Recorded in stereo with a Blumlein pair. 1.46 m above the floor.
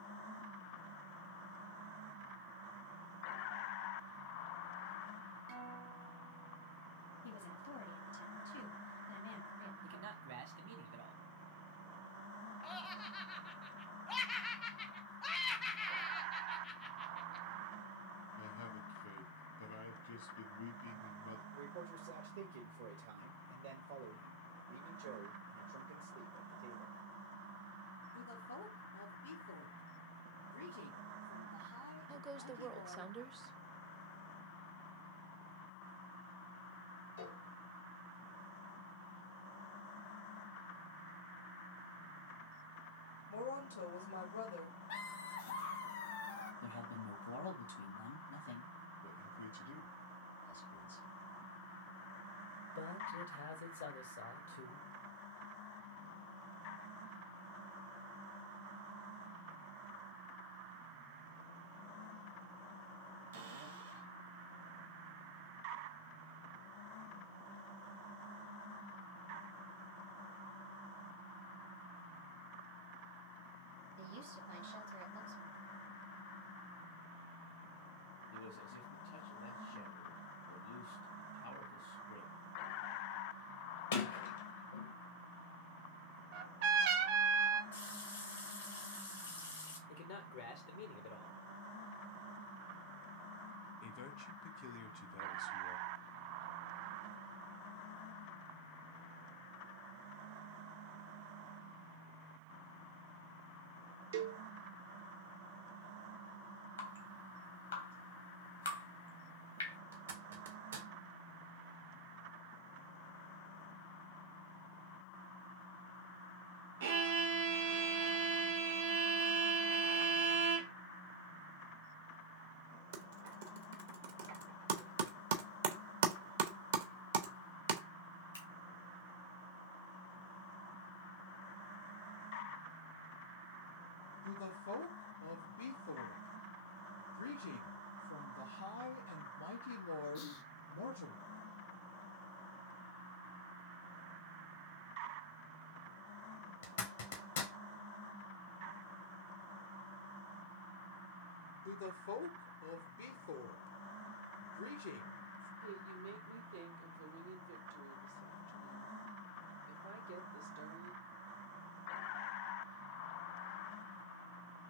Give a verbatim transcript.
He was in authority at the time, too, and a man for real. He could not grasp the meaning of it all. I haven't, Faith, but I've just been weeping and mother... The reporter sat thinking for a time, and then followed him, leaving Joey in a drunken sleep at the table. To the folk of Beethorpe, greeting from the high... How goes the world, Saunders? Moronto was my brother. There had been no quarrel between them, nothing. What have we to do? Asked Winston. But it has its other side, too. They used to find shelter at Luxembourg. It was as if the touch of that shepherd produced a powerful spring. He could not grasp the meaning of it all. A virtue peculiar to those who are... To the folk of Beethorpe, greeting from the high and mighty Lord Mortimer. To the folk of Beethorpe, greeting. Still, you make me think of the winning victory this afternoon. If I get this done,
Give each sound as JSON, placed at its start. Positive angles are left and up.
{"t": 5.5, "sound": "a guitar", "azimuth_deg": -50, "distance_m": 0.9}
{"t": 7.2, "sound": "a woman speaking", "azimuth_deg": 60, "distance_m": 0.9}
{"t": 9.8, "sound": "a man speaking", "azimuth_deg": -55, "distance_m": 0.9}
{"t": 12.6, "sound": "laughter", "azimuth_deg": 15, "distance_m": 0.6}
{"t": 18.4, "sound": "a man speaking", "azimuth_deg": 60, "distance_m": 1.0}
{"t": 21.5, "sound": "a man speaking", "azimuth_deg": -55, "distance_m": 0.7}
{"t": 28.1, "sound": "a woman speaking", "azimuth_deg": 70, "distance_m": 1.6}
{"t": 32.1, "sound": "a woman speaking", "azimuth_deg": -20, "distance_m": 0.5}
{"t": 37.2, "sound": "a piano", "azimuth_deg": 70, "distance_m": 1.0}
{"t": 43.3, "sound": "a woman speaking", "azimuth_deg": 65, "distance_m": 0.9}
{"t": 44.9, "sound": "laughter", "azimuth_deg": 65, "distance_m": 1.2}
{"t": 46.6, "sound": "a man speaking", "azimuth_deg": 70, "distance_m": 1.4}
{"t": 49.0, "sound": "a man speaking", "azimuth_deg": 70, "distance_m": 1.3}
{"t": 52.8, "sound": "a man speaking", "azimuth_deg": 65, "distance_m": 0.8}
{"t": 63.3, "sound": "a cupboard door", "azimuth_deg": -65, "distance_m": 1.2}
{"t": 74.0, "sound": "a woman speaking", "azimuth_deg": -65, "distance_m": 1.2}
{"t": 78.3, "sound": "a man speaking", "azimuth_deg": 60, "distance_m": 1.0}
{"t": 83.9, "sound": "a sliding door", "azimuth_deg": 65, "distance_m": 0.8}
{"t": 86.3, "sound": "a trumpet", "azimuth_deg": -50, "distance_m": 0.7}
{"t": 87.7, "sound": "a running tap", "azimuth_deg": 70, "distance_m": 1.3}
{"t": 89.9, "sound": "a man speaking", "azimuth_deg": 60, "distance_m": 0.6}
{"t": 93.8, "sound": "a man speaking", "azimuth_deg": 35, "distance_m": 0.7}
{"t": 104.1, "sound": "a cowbell", "azimuth_deg": -55, "distance_m": 0.5}
{"t": 106.8, "sound": "dripping", "azimuth_deg": 65, "distance_m": 1.0}
{"t": 109.9, "sound": "a zipper", "azimuth_deg": -70, "distance_m": 0.8}
{"t": 116.8, "sound": "a violin", "azimuth_deg": -65, "distance_m": 1.2}
{"t": 122.9, "sound": "typing on a keyboard", "azimuth_deg": -55, "distance_m": 0.7}
{"t": 128.3, "sound": "scissors", "azimuth_deg": 70, "distance_m": 1.4}
{"t": 134.2, "sound": "a woman speaking", "azimuth_deg": 70, "distance_m": 1.5}
{"t": 140.2, "sound": "whispering", "azimuth_deg": 45, "distance_m": 0.5}
{"t": 146.6, "sound": "a zipper", "azimuth_deg": 60, "distance_m": 0.9}
{"t": 151.7, "sound": "a woman speaking", "azimuth_deg": 65, "distance_m": 0.6}
{"t": 155.6, "sound": "a woman speaking", "azimuth_deg": -65, "distance_m": 0.6}